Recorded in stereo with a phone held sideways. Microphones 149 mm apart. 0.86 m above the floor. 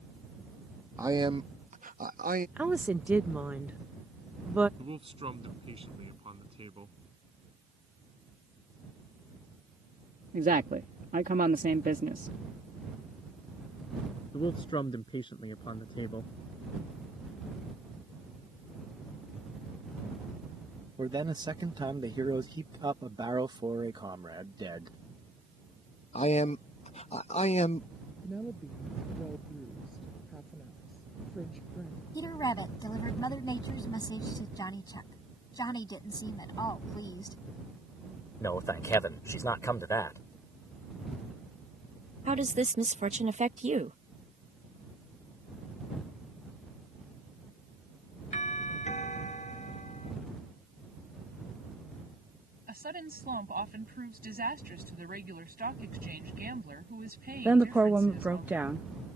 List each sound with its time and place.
1.0 s a man speaking: 20° right (ahead or behind); by 2.5 s 65° right (ahead or behind)
2.6 s a woman speaking: 10° right (ahead or behind)
4.8 s a man speaking: 40° right (ahead or behind)
10.3 s a woman speaking: 65° right (ahead or behind)
14.3 s a man speaking: 35° left (ahead or behind)
21.0 s a man speaking: 30° right (ahead or behind)
26.1 s a man speaking: 45° left (ahead or behind)
28.2 s a woman speaking: centre (ahead or behind)
32.1 s a woman speaking: 25° left (ahead or behind)
38.4 s a man speaking: 20° left (ahead or behind)
42.3 s a woman speaking: 50° right (ahead or behind)
48.3 s a doorbell: 50° left (ahead or behind)
52.7 s a woman speaking: 80° right
57.5 s a woman speaking: 10° right (ahead or behind)